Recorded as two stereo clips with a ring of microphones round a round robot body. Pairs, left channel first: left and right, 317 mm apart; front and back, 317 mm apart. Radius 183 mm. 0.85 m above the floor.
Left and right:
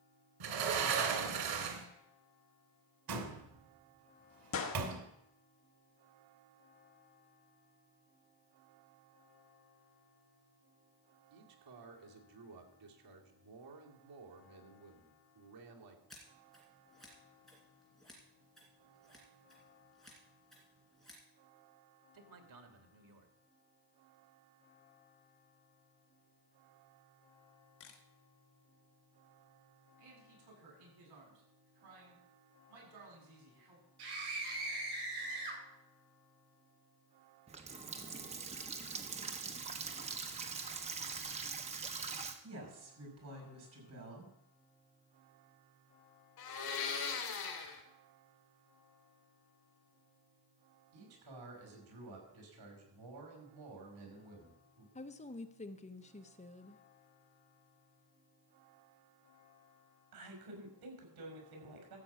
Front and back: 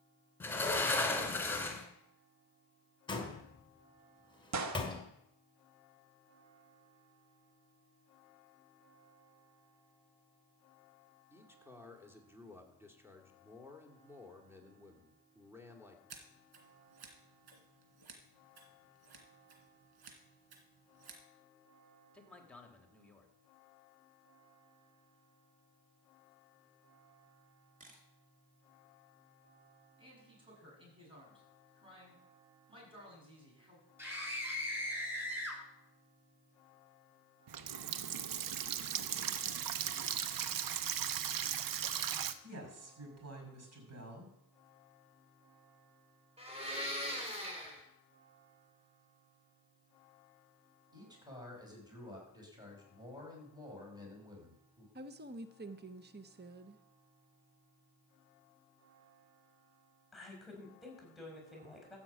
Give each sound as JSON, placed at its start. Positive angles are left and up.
{"t": 0.4, "sound": "a sliding door", "azimuth_deg": -85, "distance_m": 2.5}
{"t": 3.1, "sound": "a door slam", "azimuth_deg": -75, "distance_m": 2.5}
{"t": 4.5, "sound": "a gunshot", "azimuth_deg": 140, "distance_m": 1.2}
{"t": 11.3, "sound": "a man speaking", "azimuth_deg": -100, "distance_m": 2.5}
{"t": 16.1, "sound": "scissors", "azimuth_deg": 180, "distance_m": 2.5}
{"t": 22.1, "sound": "a man speaking", "azimuth_deg": -85, "distance_m": 2.5}
{"t": 27.8, "sound": "a camera shutter", "azimuth_deg": 115, "distance_m": 1.8}
{"t": 30.0, "sound": "a man speaking", "azimuth_deg": -105, "distance_m": 7.5}
{"t": 34.0, "sound": "a scream", "azimuth_deg": -95, "distance_m": 9.0}
{"t": 37.5, "sound": "a running tap", "azimuth_deg": -160, "distance_m": 0.8}
{"t": 42.4, "sound": "a woman speaking", "azimuth_deg": -140, "distance_m": 6.0}
{"t": 46.4, "sound": "a blender", "azimuth_deg": 105, "distance_m": 2.5}
{"t": 50.9, "sound": "a man speaking", "azimuth_deg": -105, "distance_m": 6.0}
{"t": 55.0, "sound": "a woman speaking", "azimuth_deg": 145, "distance_m": 0.9}
{"t": 60.1, "sound": "a woman speaking", "azimuth_deg": -90, "distance_m": 6.0}